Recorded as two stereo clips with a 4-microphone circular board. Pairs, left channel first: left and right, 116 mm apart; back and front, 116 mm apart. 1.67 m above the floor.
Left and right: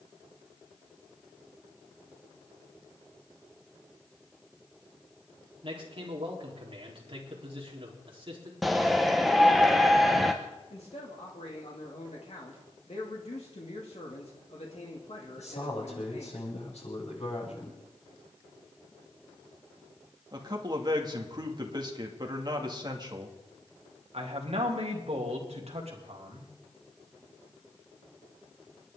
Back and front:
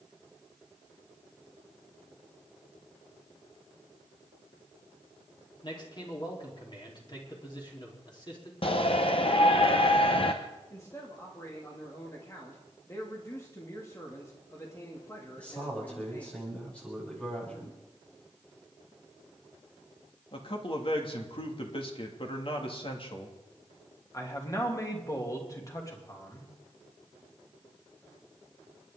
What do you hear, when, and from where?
5.6 s a man speaking: 130° right, 4 m
8.6 s a shout: straight behind, 0.9 m
10.7 s a man speaking: 115° left, 2.5 m
15.4 s a man speaking: 100° left, 8 m
20.3 s a man speaking: 140° right, 2.5 m
24.1 s a man speaking: 120° right, 3 m